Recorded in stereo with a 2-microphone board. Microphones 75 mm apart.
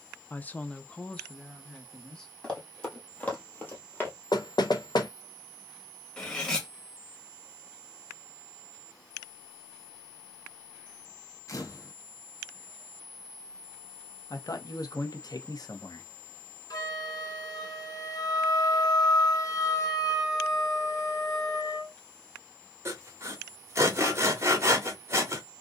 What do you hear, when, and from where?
0.3 s a woman speaking: 25° left (ahead or behind), 0.5 m; by 2.3 s 5° left (ahead or behind), 1.5 m
2.4 s running footsteps: 10° left (ahead or behind), 2.5 m; by 4.2 s 25° left (ahead or behind), 1.6 m
4.3 s knocking: 65° left (ahead or behind), 0.7 m
6.2 s cutlery clinking: 10° left (ahead or behind), 1.2 m
11.5 s a camera shutter: 45° left (ahead or behind), 1.1 m
14.3 s a man speaking: 55° left (ahead or behind), 1.0 m
16.7 s a flute: 55° left (ahead or behind), 1.4 m
22.9 s sawing: 35° right (ahead or behind), 1.1 m